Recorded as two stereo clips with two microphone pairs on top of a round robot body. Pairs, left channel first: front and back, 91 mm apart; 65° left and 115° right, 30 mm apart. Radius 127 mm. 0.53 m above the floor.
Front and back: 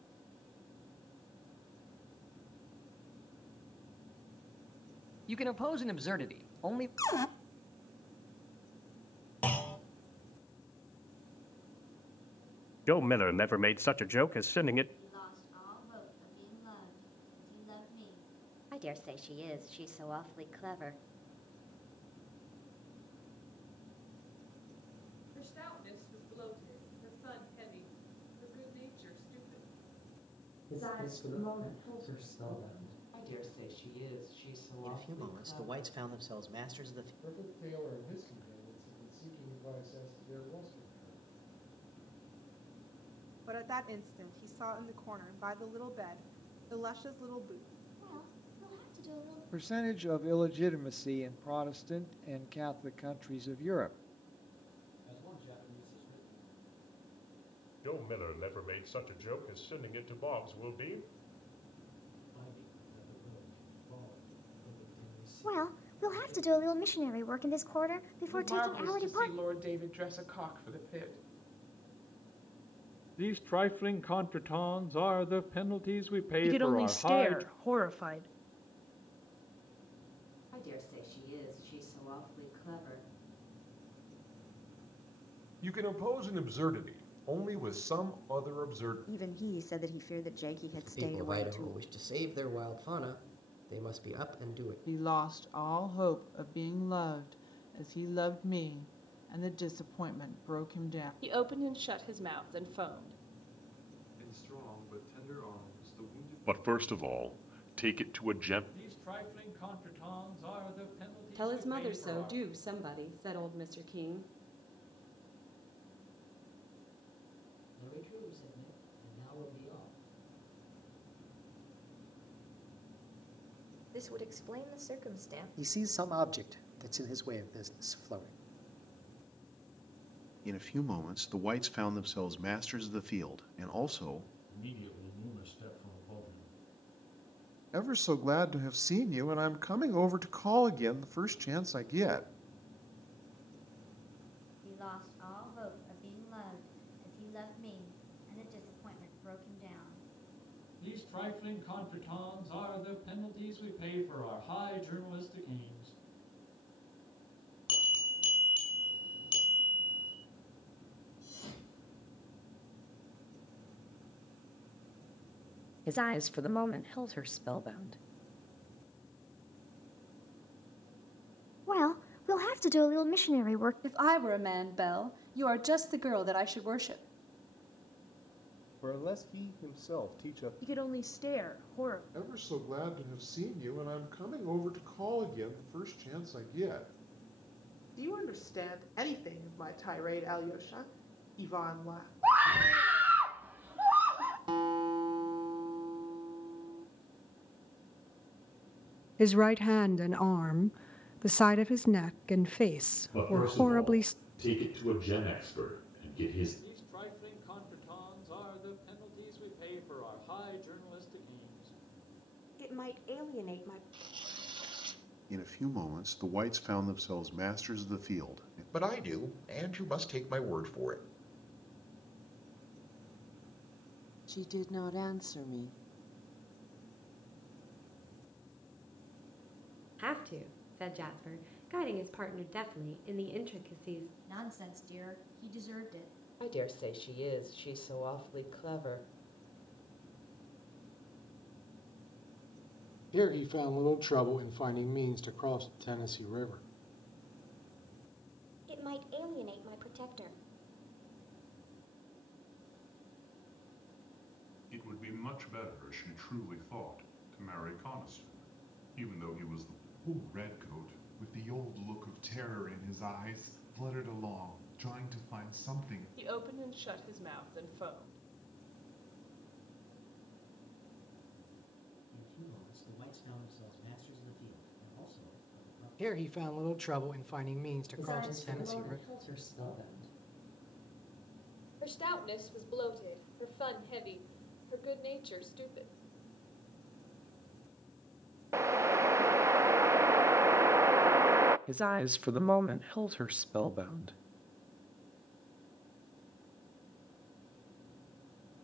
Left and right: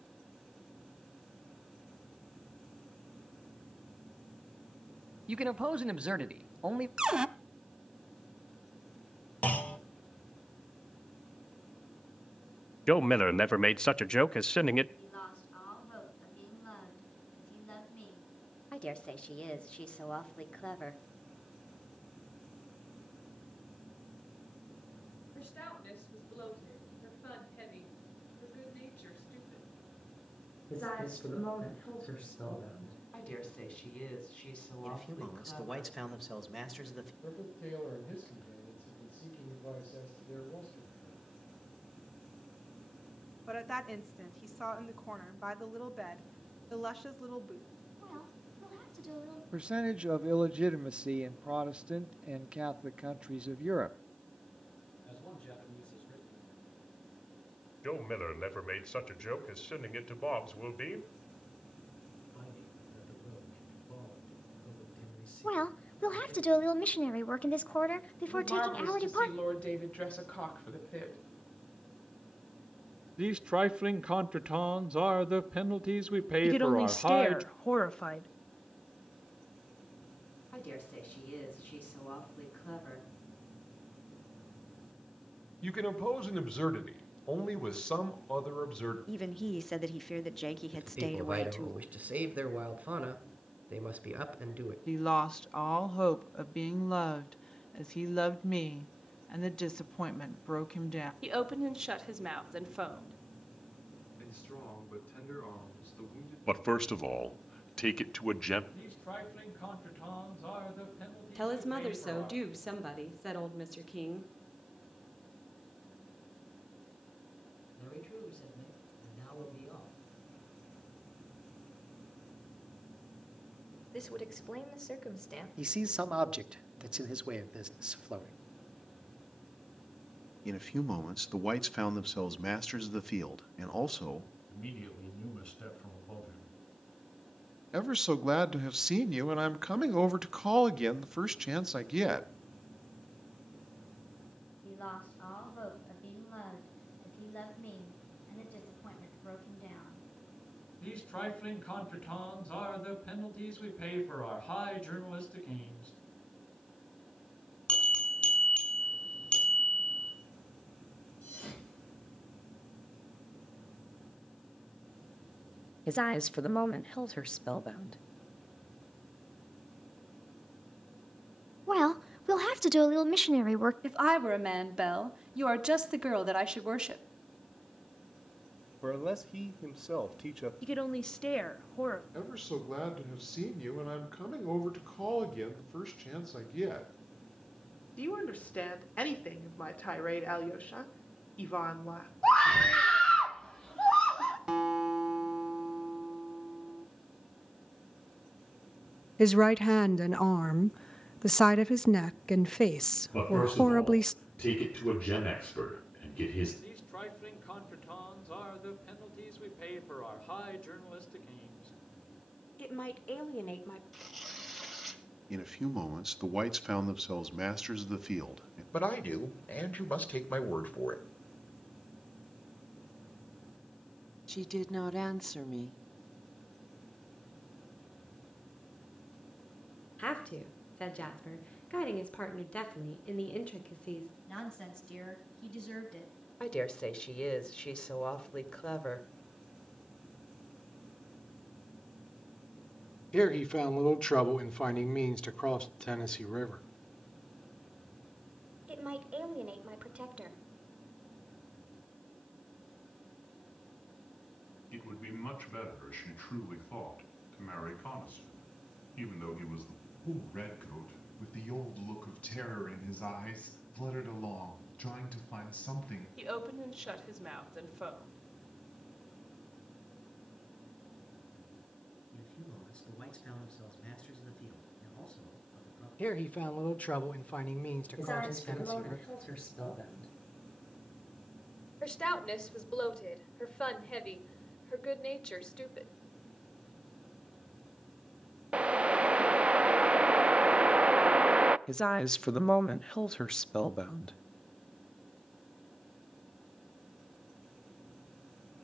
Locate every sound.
5.3 s a man speaking: 90° right, 1.2 m
7.0 s a cupboard door: 50° right, 0.9 m
9.4 s a clunk: 75° left, 2 m
12.9 s a man speaking: 50° left, 0.7 m
15.0 s a woman speaking: 45° left, 6 m
18.7 s a woman speaking: 110° left, 2.0 m
25.4 s a woman speaking: 65° left, 7 m
30.7 s a woman speaking: 35° left, 6.5 m
33.1 s a woman speaking: 35° left, 6 m
34.8 s a man speaking: 150° left, 2.5 m
37.2 s a man speaking: 65° left, 4 m
43.5 s a woman speaking: 150° left, 1.2 m
48.0 s a woman speaking: 150° left, 5 m
49.5 s a man speaking: 110° right, 0.8 m
55.0 s a man speaking: 25° left, 10 m
57.8 s a man speaking: 15° left, 2.5 m
62.3 s a man speaking: 35° left, 10 m
65.4 s a woman speaking: 60° left, 1.1 m
68.3 s a woman speaking: 105° left, 4.5 m
73.2 s a man speaking: 65° right, 0.8 m
76.4 s a woman speaking: 110° left, 1.0 m
80.5 s a woman speaking: 60° left, 8 m
85.6 s a man speaking: 130° left, 2.5 m
89.1 s a woman speaking: 5° left, 1.1 m
90.7 s a man speaking: 150° right, 2.5 m
94.9 s a woman speaking: 15° left, 0.8 m
101.2 s a woman speaking: 175° left, 1.6 m
104.2 s a man speaking: 75° left, 8 m
106.5 s a man speaking: 120° left, 1.2 m
108.7 s a man speaking: 90° left, 5 m
111.3 s a woman speaking: 155° left, 2 m
117.8 s a man speaking: 30° left, 8.5 m
123.9 s a woman speaking: 135° left, 2.5 m
125.6 s a man speaking: 165° right, 1.3 m
130.4 s a man speaking: 120° left, 1.3 m
134.5 s a man speaking: 25° left, 5.5 m
137.7 s a man speaking: straight behind, 1.0 m
144.6 s a woman speaking: 85° left, 3 m
150.8 s a man speaking: 25° left, 8.5 m
157.7 s a bell: 30° left, 8.5 m
161.2 s a thud: 55° left, 9.5 m
165.9 s a woman speaking: 80° left, 1.0 m
171.7 s a woman speaking: 30° right, 0.7 m
173.8 s a woman speaking: 170° right, 1.8 m
178.8 s a man speaking: 20° right, 1.1 m
180.6 s a woman speaking: 30° left, 1.4 m
182.1 s a man speaking: 145° left, 2.0 m
188.0 s a woman speaking: 50° left, 2.5 m
192.2 s a scream: 120° left, 2 m
194.5 s a guitar: straight behind, 1.6 m
199.2 s a woman speaking: 80° left, 0.6 m
203.1 s a man speaking: 45° left, 9 m
206.6 s a man speaking: 35° left, 3 m
212.6 s a woman speaking: 65° left, 2.5 m
213.9 s tearing paper: 155° left, 1.4 m
215.3 s a man speaking: 175° left, 1.4 m
218.7 s a man speaking: 85° left, 2.5 m
224.3 s a woman speaking: straight ahead, 1.1 m
230.0 s a woman speaking: 110° left, 2.0 m
234.3 s a woman speaking: 130° left, 6.5 m
236.4 s a woman speaking: 20° left, 2.5 m
243.1 s a man speaking: 20° left, 1.7 m
248.7 s a woman speaking: 170° right, 3 m
254.7 s a man speaking: 85° left, 7 m
260.0 s a man speaking: 110° left, 4 m
266.2 s a woman speaking: 165° left, 3 m
272.1 s a man speaking: 15° left, 8 m
276.0 s a man speaking: 90° left, 1.6 m
278.0 s a woman speaking: 40° left, 8.5 m
281.8 s a woman speaking: 20° left, 2.5 m
288.5 s a whoosh: 145° right, 0.5 m
291.7 s a woman speaking: 120° left, 0.9 m